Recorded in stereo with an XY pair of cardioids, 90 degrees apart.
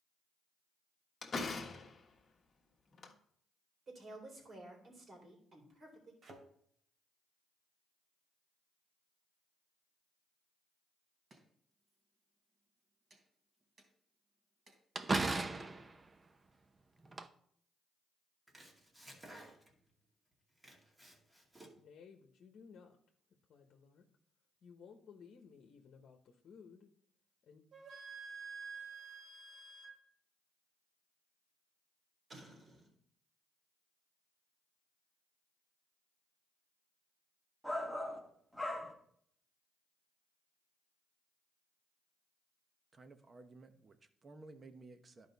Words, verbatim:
The tail was square and stubby and perfectly... "Nay, but you do not," replied the lark. "You won't believe me even about the food, and..." kind of argument which formally made me accept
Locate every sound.
1.2 s a door slam: 35° left, 1.4 m
3.9 s a woman speaking: 50° right, 3.5 m
6.2 s a thud: 55° right, 2.5 m
11.3 s chopping: 45° right, 3 m
14.9 s a door slam: 30° right, 0.7 m
18.5 s chopping: 20° right, 2 m
21.8 s a woman speaking: 60° left, 1.1 m
27.7 s a flute: 55° right, 4 m
32.3 s an explosion: 35° right, 4 m
37.6 s a shout: 5° right, 2 m
42.9 s a man speaking: 40° right, 1.0 m